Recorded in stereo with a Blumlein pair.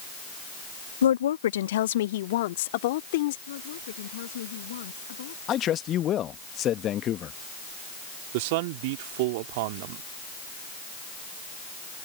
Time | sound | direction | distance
1.0 | a woman speaking | 65° left | ?
3.5 | a woman speaking | 60° left | ?
5.5 | a man speaking | 30° left | ?
8.3 | a man speaking | 50° right | ?